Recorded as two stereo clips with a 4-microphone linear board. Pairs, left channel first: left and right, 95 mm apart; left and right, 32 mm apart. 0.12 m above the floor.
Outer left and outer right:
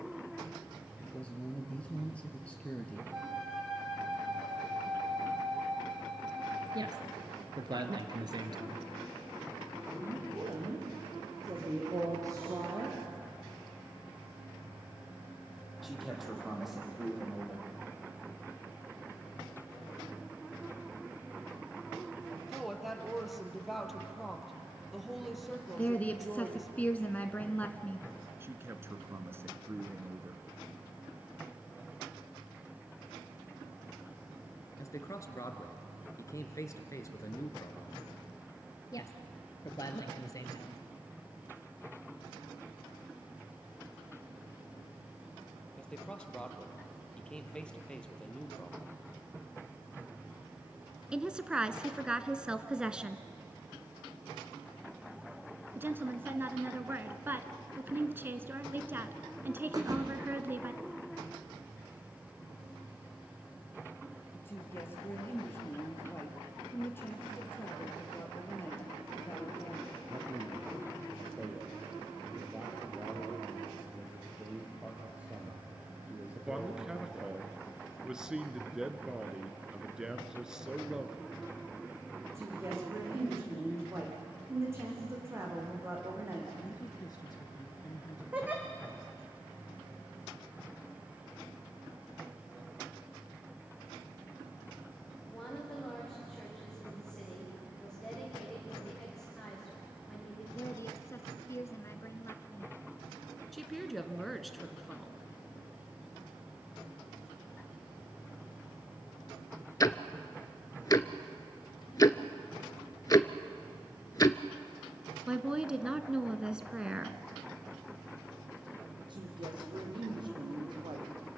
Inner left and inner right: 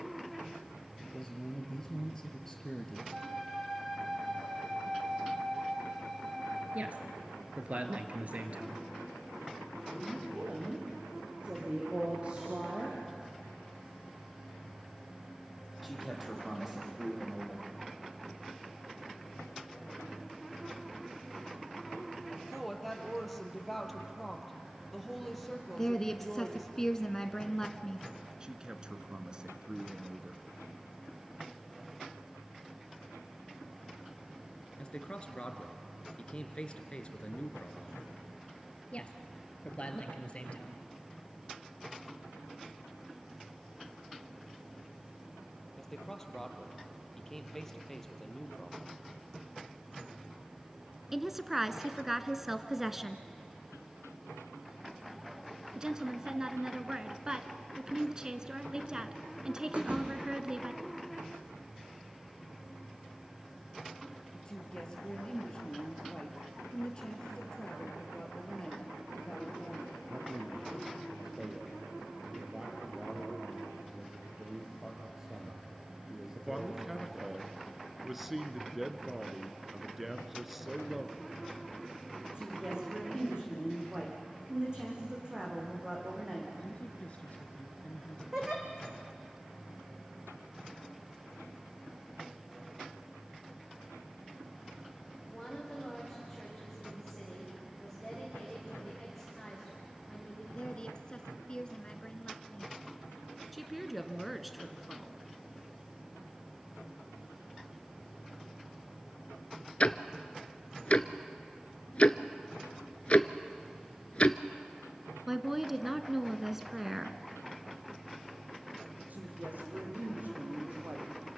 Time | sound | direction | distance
1.0 | a man speaking | 15° left (ahead or behind) | 2 m
3.1 | a flute | centre (ahead or behind) | 4 m
6.7 | a woman speaking | 50° right (ahead or behind) | 1.9 m
10.0 | a woman speaking | 40° right (ahead or behind) | 4.5 m
15.8 | a man speaking | centre (ahead or behind) | 5 m
22.5 | a woman speaking | centre (ahead or behind) | 3.5 m
25.8 | a woman speaking | 15° left (ahead or behind) | 1.1 m
28.4 | a man speaking | 25° right (ahead or behind) | 1.2 m
34.8 | a man speaking | 35° left (ahead or behind) | 1.7 m
38.9 | a woman speaking | 40° left (ahead or behind) | 2.5 m
45.8 | a man speaking | 10° left (ahead or behind) | 2.5 m
51.1 | a woman speaking | 10° right (ahead or behind) | 1.1 m
55.8 | a woman speaking | 25° right (ahead or behind) | 1.1 m
59.7 | a thud | 40° right (ahead or behind) | 3 m
64.3 | a woman speaking | 25° left (ahead or behind) | 2.5 m
70.1 | a man speaking | 15° right (ahead or behind) | 3 m
76.3 | a man speaking | 5° right (ahead or behind) | 1.6 m
82.2 | a woman speaking | 30° right (ahead or behind) | 7.5 m
86.6 | a woman speaking | 45° left (ahead or behind) | 1.8 m
88.3 | a giggle | 20° right (ahead or behind) | 4 m
95.3 | a woman speaking | 5° left (ahead or behind) | 10 m
100.5 | a woman speaking | 30° left (ahead or behind) | 1.3 m
103.5 | a woman speaking | centre (ahead or behind) | 1.5 m
109.8 | ticking | 40° left (ahead or behind) | 0.8 m
115.3 | a woman speaking | 10° right (ahead or behind) | 1.1 m
119.0 | a woman speaking | 55° right (ahead or behind) | 4 m